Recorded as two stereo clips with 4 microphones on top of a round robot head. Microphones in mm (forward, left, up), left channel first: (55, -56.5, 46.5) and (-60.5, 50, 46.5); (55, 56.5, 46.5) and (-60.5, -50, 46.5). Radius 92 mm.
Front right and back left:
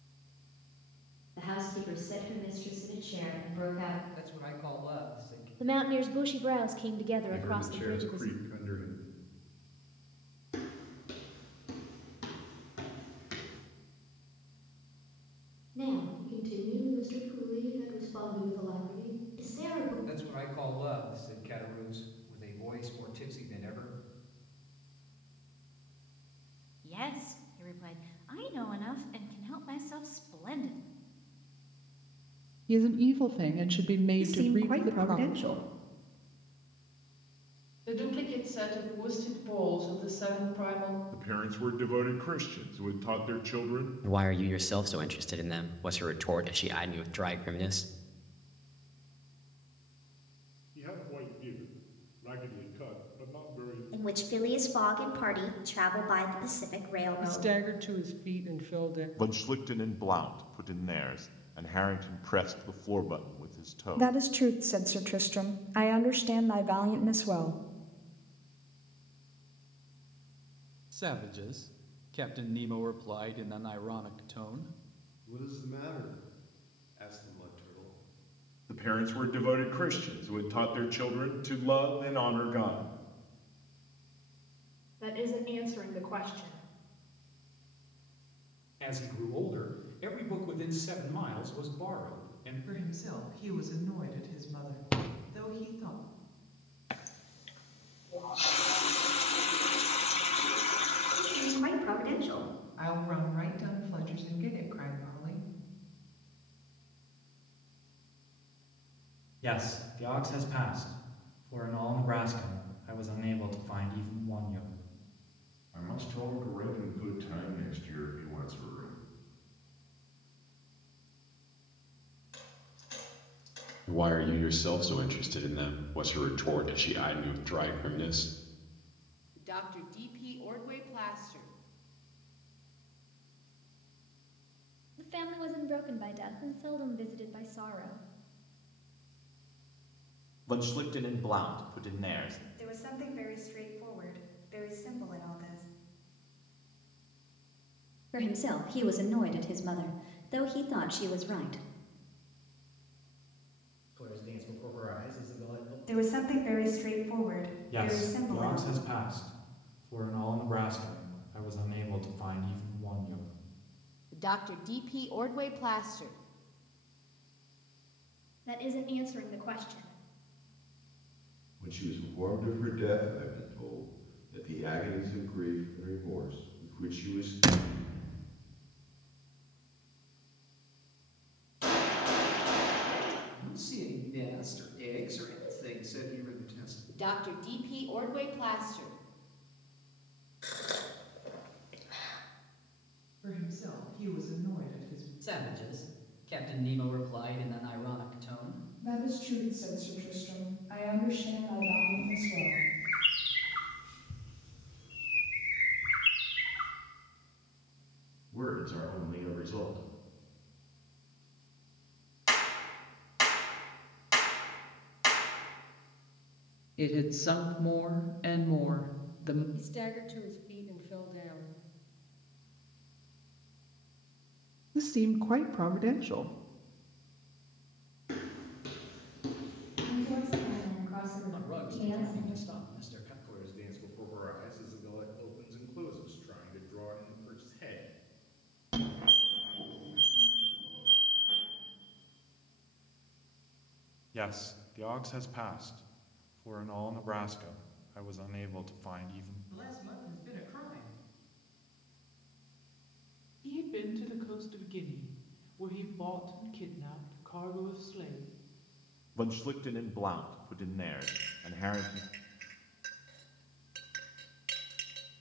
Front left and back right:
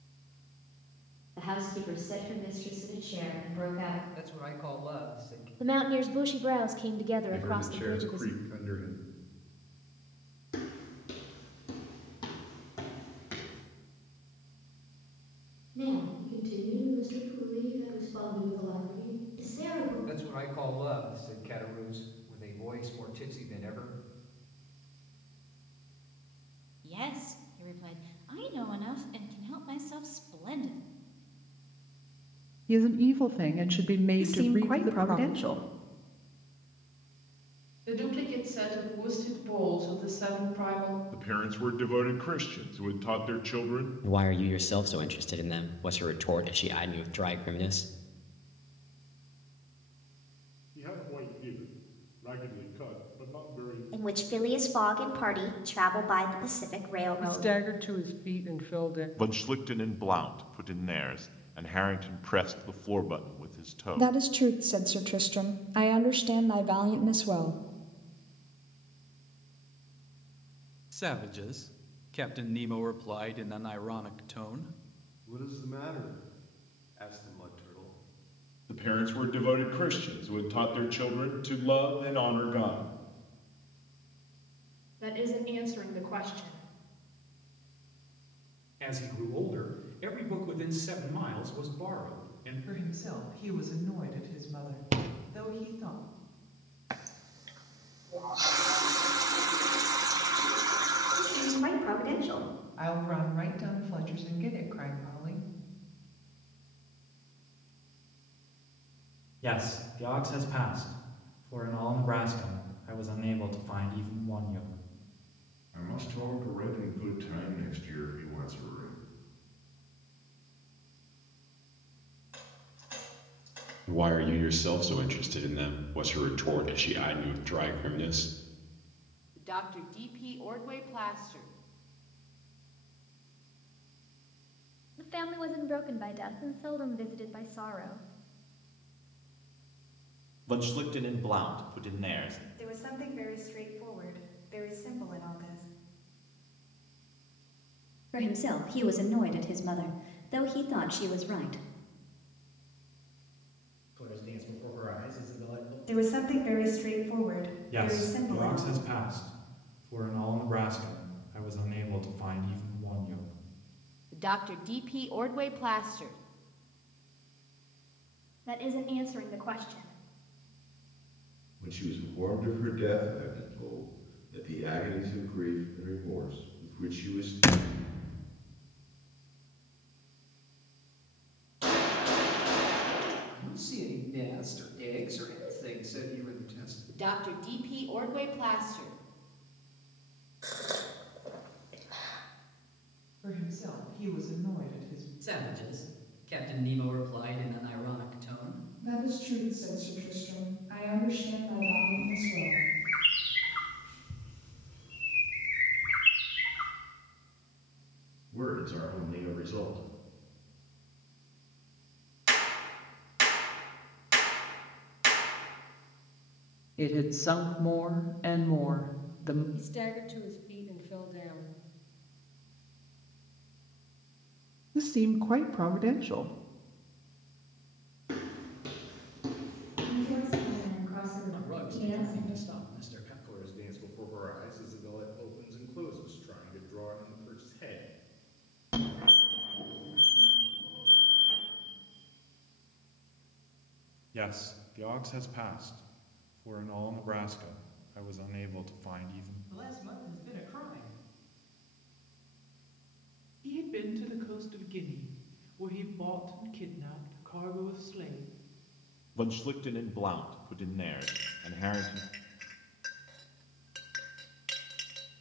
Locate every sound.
1.4 s a woman speaking: 55° right, 2 m; by 4.0 s 65° right, 3.5 m
4.2 s a man speaking: 50° right, 2.5 m
5.6 s a woman speaking: 175° left, 0.7 m
7.3 s a man speaking: 50° right, 2.5 m
10.5 s footsteps: 10° left, 2 m; by 13.6 s 40° right, 2.5 m
15.8 s a woman speaking: 125° right, 3 m
20.1 s a man speaking: 35° right, 3 m
26.8 s a woman speaking: 115° right, 1.2 m
32.7 s a woman speaking: 155° left, 0.5 m
34.2 s a woman speaking: 140° left, 0.8 m
37.9 s a woman speaking: 105° right, 4.5 m
41.1 s a man speaking: 120° left, 0.9 m
44.0 s a man speaking: 50° left, 0.6 m
50.8 s a man speaking: 25° right, 1.7 m
53.9 s a woman speaking: 40° right, 1.4 m
57.2 s a woman speaking: 120° left, 0.8 m
59.2 s a man speaking: 35° right, 0.5 m
64.0 s a woman speaking: 160° right, 0.7 m
70.9 s a man speaking: 140° left, 0.6 m
75.3 s a man speaking: 35° right, 1.6 m
78.7 s a man speaking: 20° left, 1.4 m
85.0 s a woman speaking: 120° right, 2.5 m
88.8 s a man speaking: 95° right, 2.5 m
92.7 s a woman speaking: 60° right, 5.5 m
94.9 s a rattle: 125° right, 0.7 m
96.9 s a running tap: 75° right, 0.6 m
101.2 s a woman speaking: 30° right, 3.5 m
102.8 s a woman speaking: 45° right, 3.5 m
109.4 s a man speaking: 35° right, 2.5 m
115.7 s a man speaking: 105° right, 5 m
122.3 s a dropped coin: 60° right, 2.5 m
123.9 s a man speaking: 100° right, 1.3 m
129.4 s a woman speaking: 40° right, 1.3 m
135.0 s a woman speaking: 120° left, 1.0 m
140.5 s a man speaking: 105° right, 1.3 m
142.6 s a woman speaking: 35° right, 3 m
148.1 s a woman speaking: 5° left, 1.8 m
154.0 s a man speaking: 10° left, 2.5 m
155.9 s a woman speaking: 10° right, 3 m
157.7 s a man speaking: 100° right, 1.6 m
164.1 s a woman speaking: 65° right, 0.8 m
168.5 s a woman speaking: 60° right, 1.7 m
171.6 s a man speaking: 105° right, 5.5 m
177.4 s a door slam: 100° left, 0.6 m
181.6 s a gunshot: 80° right, 5.5 m
183.3 s a man speaking: 60° right, 5 m
186.9 s a woman speaking: 90° right, 1.9 m
190.4 s a gasp: 65° right, 1.4 m
193.2 s a woman speaking: 65° right, 4.5 m
195.2 s a man speaking: 105° right, 3 m
198.8 s a woman speaking: 110° right, 5 m
201.6 s a bird: 35° right, 1.8 m
208.3 s a man speaking: 105° right, 6 m
212.3 s a clap: 115° right, 3.5 m
216.8 s a woman speaking: 30° right, 1.1 m
219.5 s a woman speaking: straight ahead, 1.2 m
224.8 s a woman speaking: 175° right, 0.6 m
228.1 s footsteps: 75° right, 3.5 m; by 230.7 s 65° left, 0.8 m
229.8 s a woman speaking: 105° right, 3.5 m
231.3 s a man speaking: 90° right, 3 m
233.2 s a man speaking: 25° right, 1.9 m
238.7 s a fire alarm: 170° left, 1.7 m
244.1 s a man speaking: 130° right, 1.0 m
249.5 s a man speaking: 70° right, 5.5 m
253.4 s a woman speaking: 100° right, 1.6 m
259.2 s a man speaking: 20° left, 0.6 m
261.0 s a clink: 135° left, 1.2 m